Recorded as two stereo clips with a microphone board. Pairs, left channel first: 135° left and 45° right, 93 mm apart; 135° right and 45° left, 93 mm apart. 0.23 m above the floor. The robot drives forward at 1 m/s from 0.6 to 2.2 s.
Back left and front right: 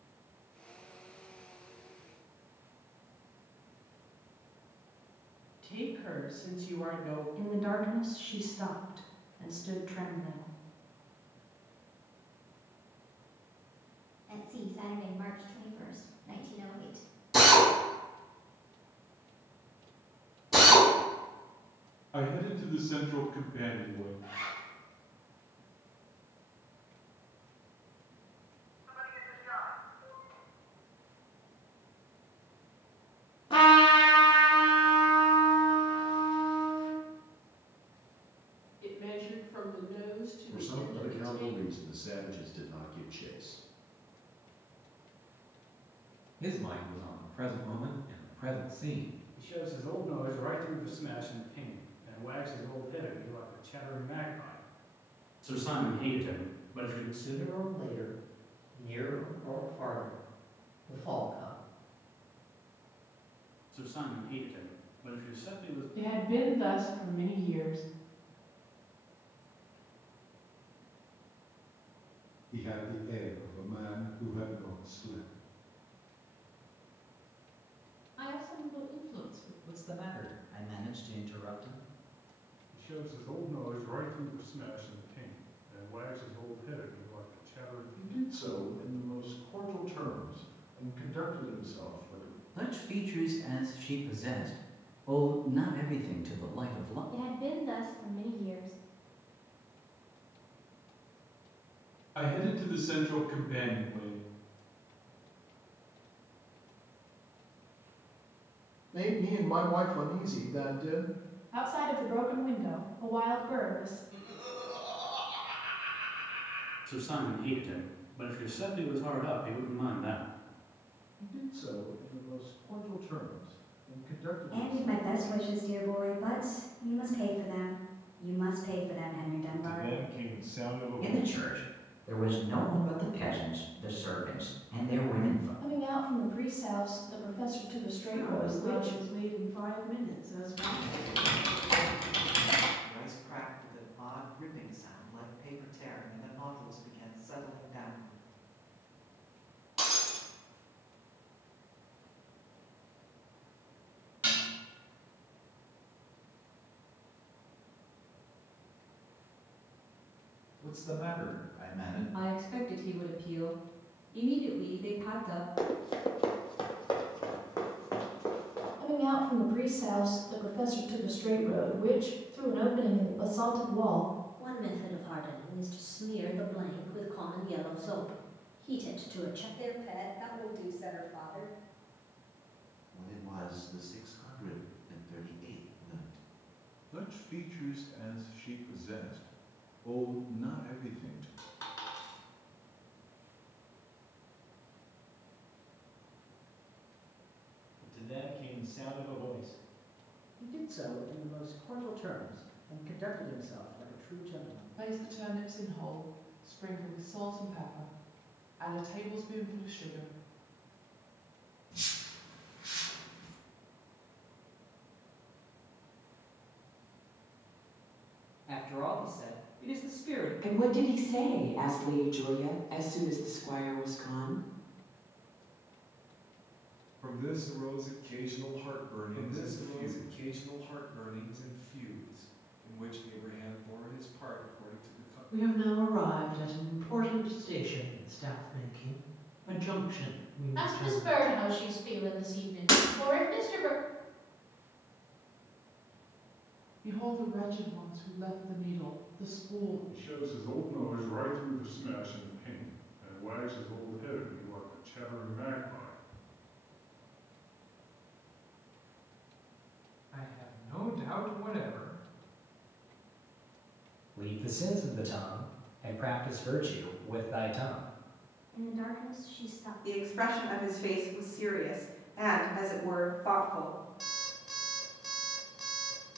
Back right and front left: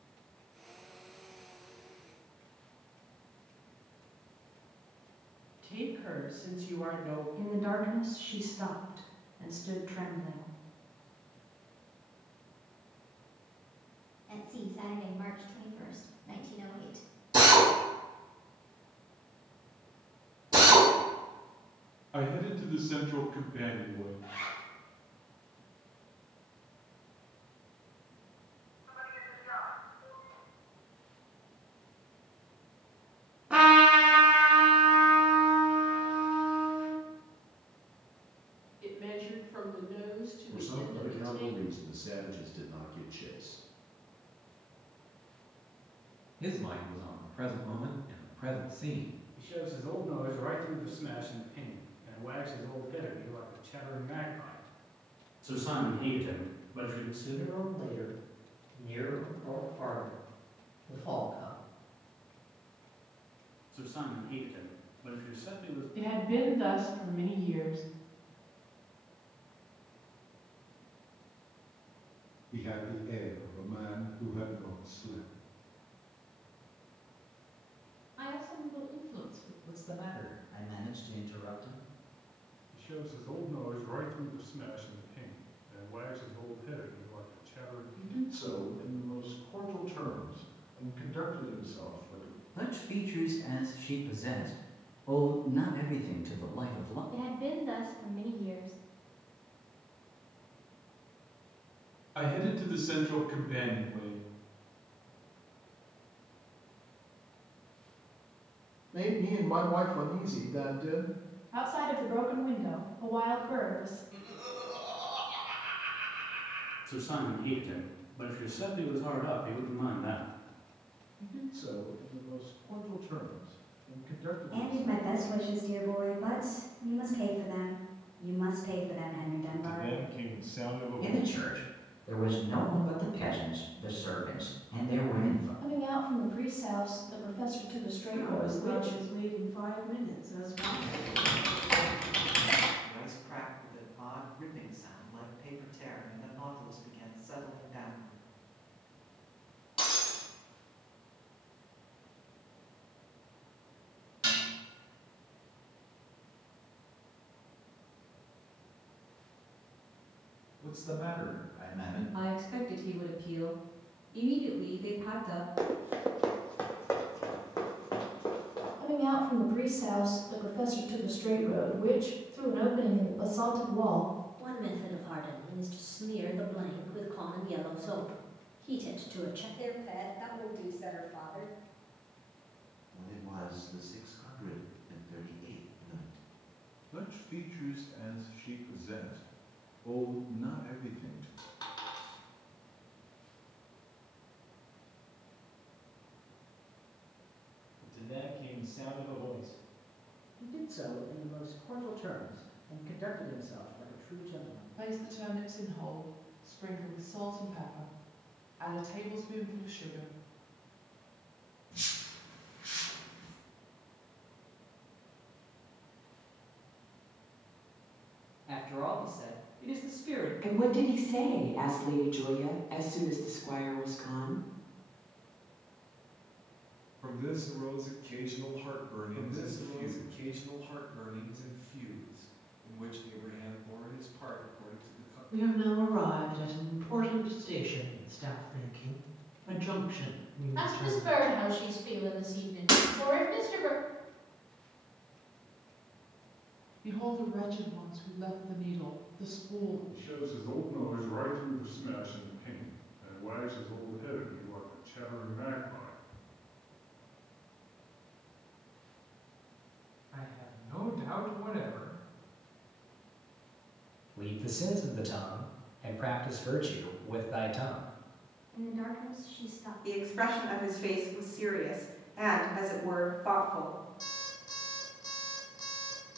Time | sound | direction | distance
5.6 | a woman speaking | 80° left | 0.9 m
7.4 | a woman speaking | 25° left | 1.1 m
14.3 | a woman speaking | 80° right | 1.1 m
17.3 | a drill | 40° left | 1.6 m
22.1 | a man speaking | 120° left | 1.0 m
24.2 | a zipper | 175° left | 0.8 m
28.9 | a man speaking | 140° right | 1.9 m
33.5 | a trumpet | 120° left | 0.7 m
38.8 | a woman speaking | 105° left | 1.1 m
40.5 | a man speaking | 35° left | 1.7 m
46.4 | a man speaking | 10° right | 1.4 m
49.4 | a man speaking | 125° left | 1.8 m
55.4 | a man speaking | 40° left | 1.3 m
57.1 | a man speaking | 165° right | 1.4 m
63.7 | a man speaking | 90° left | 1.1 m
66.0 | a woman speaking | 140° left | 1.4 m
72.5 | a man speaking | 175° left | 1.8 m
78.2 | a woman speaking | 100° left | 2.0 m
79.6 | a man speaking | 130° right | 1.3 m
82.7 | a man speaking | 40° right | 1.0 m
88.0 | a man speaking | straight behind | 1.5 m
92.5 | a man speaking | 125° right | 1.2 m
97.1 | a woman speaking | 110° left | 1.5 m
102.2 | a man speaking | 100° left | 1.7 m
108.9 | a woman speaking | 95° left | 1.7 m
111.5 | a woman speaking | 20° left | 1.9 m
114.1 | laughter | 10° left | 1.1 m
116.9 | a man speaking | 140° right | 1.3 m
121.2 | a man speaking | 70° left | 2.0 m
124.5 | a woman speaking | 70° left | 1.4 m
129.5 | a man speaking | 85° right | 1.0 m
131.0 | a man speaking | 160° right | 1.7 m
135.6 | a woman speaking | 170° left | 1.2 m
138.1 | a woman speaking | 155° right | 1.4 m
140.6 | typing on a keyboard | 145° left | 0.7 m
142.8 | a man speaking | 150° left | 1.4 m
149.8 | breaking glass | 130° right | 1.0 m
154.2 | dishes clattering | 20° left | 1.2 m
160.6 | a man speaking | 165° left | 1.4 m
162.1 | a woman speaking | 20° left | 1.5 m
165.6 | running footsteps | 90° left | 0.5 m
168.8 | a woman speaking | 15° left | 1.7 m
174.4 | a woman speaking | 90° left | 1.3 m
179.6 | a woman speaking | 175° left | 1.2 m
182.9 | a man speaking | 45° left | 1.8 m
186.9 | a man speaking | 155° right | 1.0 m
191.4 | a dropped coin | 170° right | 0.7 m
197.8 | a man speaking | 150° right | 1.2 m
200.4 | a man speaking | 125° right | 1.4 m
204.8 | a woman speaking | 15° left | 1.3 m
211.7 | a whoosh | 155° left | 1.6 m
218.5 | a man speaking | 105° left | 1.1 m
220.4 | a woman speaking | 155° left | 1.5 m
227.0 | a man speaking | 5° left | 1.3 m
229.1 | a man speaking | 60° left | 1.2 m
235.3 | a woman speaking | 105° left | 1.9 m
240.6 | a woman speaking | 50° left | 1.7 m
242.7 | breaking glass | 85° left | 1.3 m
246.8 | a woman speaking | 45° right | 1.1 m
249.9 | a man speaking | 145° right | 1.5 m
256.1 | ticking | 155° right | 0.8 m
260.1 | a man speaking | 35° left | 1.1 m
264.2 | a man speaking | 50° right | 1.0 m
268.5 | a woman speaking | 115° left | 1.7 m
269.8 | a woman speaking | 130° left | 1.2 m
274.0 | an alarm clock | 135° right | 0.7 m